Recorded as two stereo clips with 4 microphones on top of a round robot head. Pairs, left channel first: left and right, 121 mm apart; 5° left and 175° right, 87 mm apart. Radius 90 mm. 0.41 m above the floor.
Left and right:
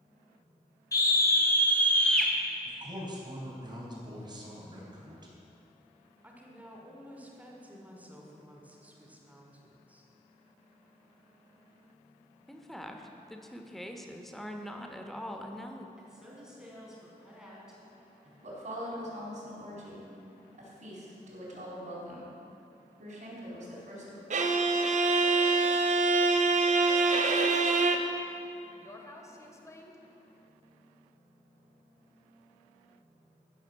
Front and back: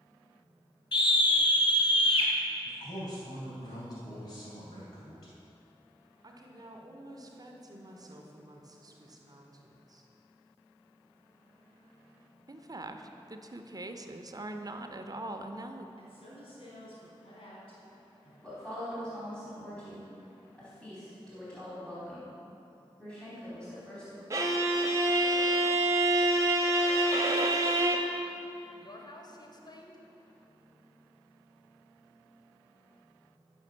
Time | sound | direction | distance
0.9 | a scream | 30° left | 3.5 m
2.6 | a man speaking | 40° right | 3.5 m
6.2 | a woman speaking | 165° right | 1.7 m
12.5 | a woman speaking | straight behind | 1.0 m
16.0 | a woman speaking | 5° right | 4 m
18.4 | a woman speaking | 75° right | 4.5 m
24.3 | a violin | 115° right | 0.8 m
28.7 | a woman speaking | 30° left | 2 m